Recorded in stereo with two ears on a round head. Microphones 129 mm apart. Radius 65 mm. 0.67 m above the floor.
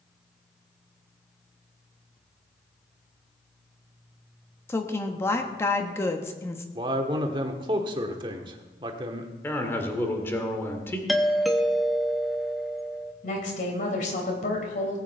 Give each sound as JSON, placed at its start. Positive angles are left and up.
{"t": 4.7, "sound": "a woman speaking", "side_deg": 20, "distance_m": 1.0}
{"t": 6.8, "sound": "a man speaking", "side_deg": -30, "distance_m": 1.4}
{"t": 9.4, "sound": "a man speaking", "side_deg": 15, "distance_m": 2.0}
{"t": 11.1, "sound": "a doorbell", "side_deg": 0, "distance_m": 0.9}
{"t": 13.2, "sound": "a woman speaking", "side_deg": 55, "distance_m": 3.0}